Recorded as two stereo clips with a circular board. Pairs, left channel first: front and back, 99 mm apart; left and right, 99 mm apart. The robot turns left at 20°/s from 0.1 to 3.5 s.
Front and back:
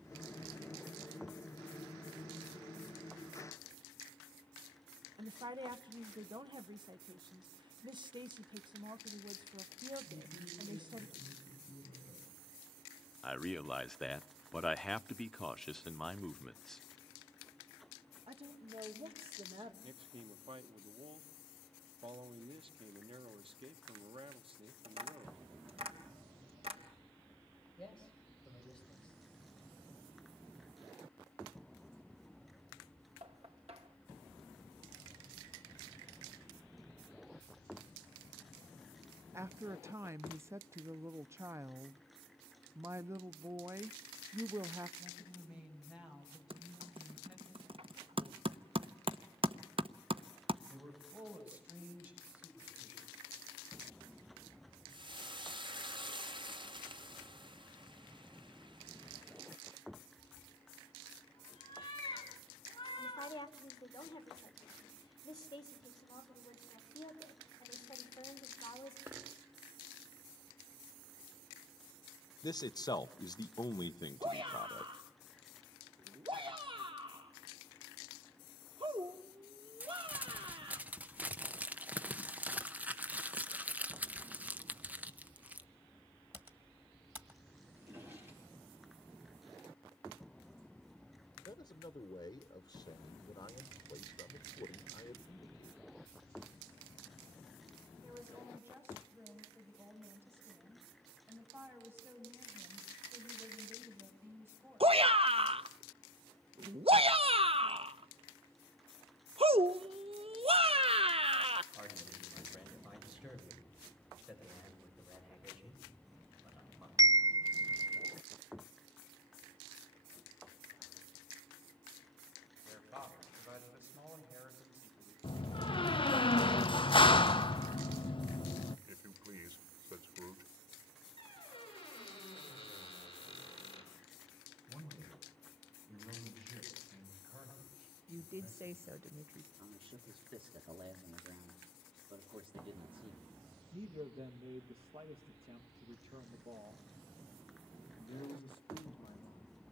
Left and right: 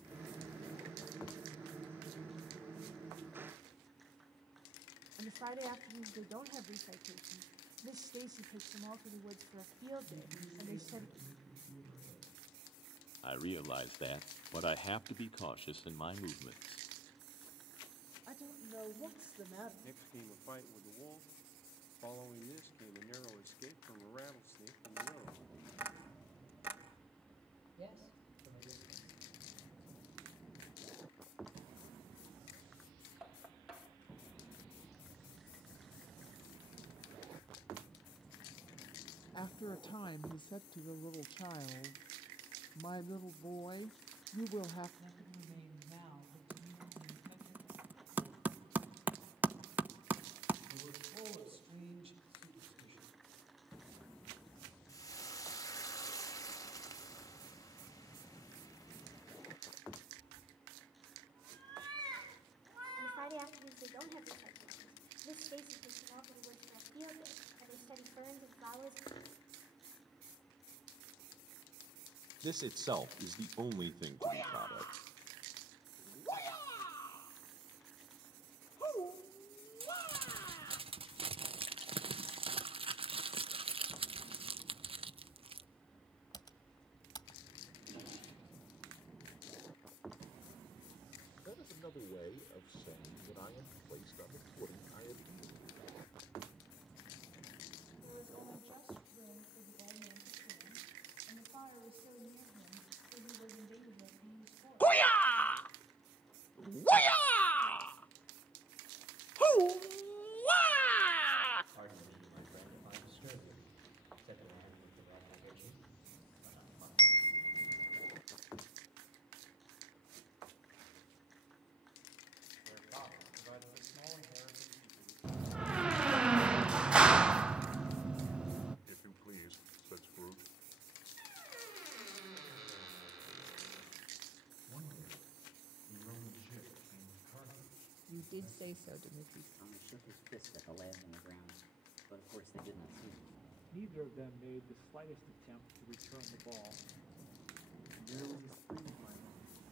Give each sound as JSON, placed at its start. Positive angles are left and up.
{"t": 5.2, "sound": "a woman speaking", "azimuth_deg": -140, "distance_m": 1.0}
{"t": 10.1, "sound": "a woman speaking", "azimuth_deg": -25, "distance_m": 7.5}
{"t": 13.2, "sound": "a man speaking", "azimuth_deg": 85, "distance_m": 0.6}
{"t": 18.3, "sound": "a woman speaking", "azimuth_deg": -170, "distance_m": 3.5}
{"t": 19.8, "sound": "a man speaking", "azimuth_deg": 155, "distance_m": 1.3}
{"t": 24.8, "sound": "tapping", "azimuth_deg": -160, "distance_m": 4.0}
{"t": 27.8, "sound": "a man speaking", "azimuth_deg": -80, "distance_m": 8.0}
{"t": 33.2, "sound": "knocking", "azimuth_deg": -175, "distance_m": 3.0}
{"t": 39.3, "sound": "a woman speaking", "azimuth_deg": 120, "distance_m": 0.5}
{"t": 45.0, "sound": "a woman speaking", "azimuth_deg": -95, "distance_m": 7.5}
{"t": 46.5, "sound": "typing on a keyboard", "azimuth_deg": -165, "distance_m": 0.9}
{"t": 50.7, "sound": "a man speaking", "azimuth_deg": -105, "distance_m": 9.5}
{"t": 54.9, "sound": "frying", "azimuth_deg": 145, "distance_m": 0.9}
{"t": 60.2, "sound": "a cat meowing", "azimuth_deg": -45, "distance_m": 8.0}
{"t": 63.0, "sound": "a woman speaking", "azimuth_deg": -50, "distance_m": 4.5}
{"t": 69.1, "sound": "a dropped coin", "azimuth_deg": 120, "distance_m": 1.1}
{"t": 72.4, "sound": "a man speaking", "azimuth_deg": -50, "distance_m": 1.0}
{"t": 74.2, "sound": "a shout", "azimuth_deg": 150, "distance_m": 1.6}
{"t": 79.8, "sound": "crumpling", "azimuth_deg": -105, "distance_m": 0.8}
{"t": 86.3, "sound": "typing on a keyboard", "azimuth_deg": 120, "distance_m": 1.5}
{"t": 87.8, "sound": "a drawer", "azimuth_deg": -110, "distance_m": 8.5}
{"t": 91.4, "sound": "a man speaking", "azimuth_deg": 35, "distance_m": 0.8}
{"t": 98.0, "sound": "a woman speaking", "azimuth_deg": -115, "distance_m": 7.5}
{"t": 104.8, "sound": "a shout", "azimuth_deg": 165, "distance_m": 0.9}
{"t": 111.7, "sound": "a man speaking", "azimuth_deg": -95, "distance_m": 7.5}
{"t": 117.0, "sound": "a chime", "azimuth_deg": 125, "distance_m": 0.6}
{"t": 122.7, "sound": "a man speaking", "azimuth_deg": -110, "distance_m": 7.0}
{"t": 125.2, "sound": "a door slam", "azimuth_deg": -10, "distance_m": 0.5}
{"t": 128.9, "sound": "a man speaking", "azimuth_deg": 130, "distance_m": 1.4}
{"t": 131.2, "sound": "a squeak", "azimuth_deg": -40, "distance_m": 9.5}
{"t": 134.7, "sound": "a man speaking", "azimuth_deg": -90, "distance_m": 8.0}
{"t": 138.1, "sound": "a woman speaking", "azimuth_deg": -120, "distance_m": 0.7}
{"t": 139.5, "sound": "a man speaking", "azimuth_deg": 155, "distance_m": 1.8}
{"t": 143.7, "sound": "a man speaking", "azimuth_deg": -170, "distance_m": 2.5}
{"t": 148.0, "sound": "a man speaking", "azimuth_deg": -25, "distance_m": 1.4}